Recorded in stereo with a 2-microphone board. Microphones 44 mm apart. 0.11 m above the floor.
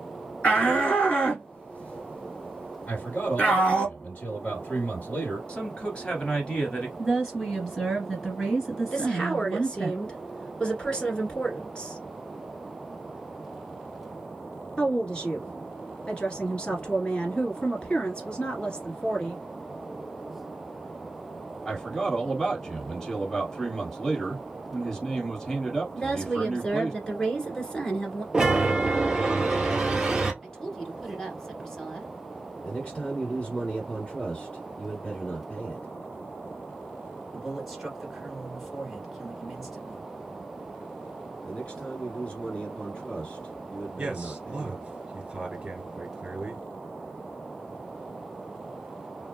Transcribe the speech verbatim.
I forgot all about him until about three months later. Some cooks have an idea that it... Thus we observe that the rays of the sun... This Howard, it seemed, was a person of importance. How old is you? Addressing himself to a man who, from appearance, was not less than forty. I forgot all about Jim until about three months later, when his name was handed up to Thus me for a new place. Thus we observe that the rays of the sun have... I told you to put it up, said Priscilla. The next time you lose money upon trust, you had better not pay it. The bullet struck the colonel in the forehead, killing him instantly. The next time you lose money upon trust, you had better yes, not pay love. It. He thought again quite clearly.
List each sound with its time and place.
0.4 s a shout: 30° left (ahead or behind), 2.0 m
2.9 s a man speaking: 30° left (ahead or behind), 1.8 m
5.5 s a man speaking: 25° left (ahead or behind), 1.4 m
7.0 s a woman speaking: 5° left (ahead or behind), 1.3 m
8.9 s a woman speaking: 20° left (ahead or behind), 1.2 m
14.8 s a woman speaking: 25° left (ahead or behind), 1.3 m
21.6 s a man speaking: 15° left (ahead or behind), 1.6 m
25.9 s a woman speaking: 15° left (ahead or behind), 1.2 m
28.3 s a chime: 15° right (ahead or behind), 0.9 m
30.4 s a woman speaking: 15° left (ahead or behind), 1.2 m
32.6 s a man speaking: 20° left (ahead or behind), 1.9 m
37.3 s a man speaking: centre (ahead or behind), 1.3 m
41.4 s a man speaking: 25° left (ahead or behind), 1.5 m
44.0 s a man speaking: 25° right (ahead or behind), 1.3 m